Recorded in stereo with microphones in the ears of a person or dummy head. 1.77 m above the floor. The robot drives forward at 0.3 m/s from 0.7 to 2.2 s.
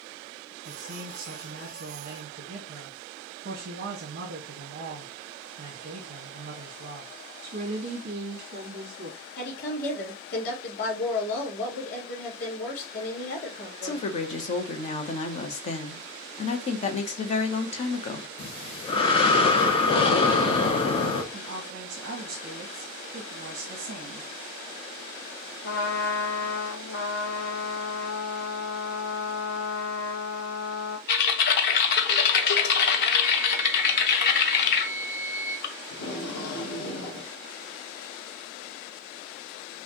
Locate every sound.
0.7 s a man speaking: 70° right (ahead or behind), 1.2 m; by 7.1 s 60° right (ahead or behind), 1.3 m
7.4 s a woman speaking: 55° right (ahead or behind), 1.8 m
9.4 s a woman speaking: 60° left (ahead or behind), 3 m
13.8 s a woman speaking: 35° left (ahead or behind), 0.8 m
18.4 s breathing: 20° left (ahead or behind), 0.8 m
21.3 s a woman speaking: 65° right (ahead or behind), 0.9 m
25.6 s a trumpet: 55° left (ahead or behind), 1.1 m
31.1 s typing on a keyboard: 65° left (ahead or behind), 0.7 m
35.9 s tape being pulled: 60° left (ahead or behind), 1.4 m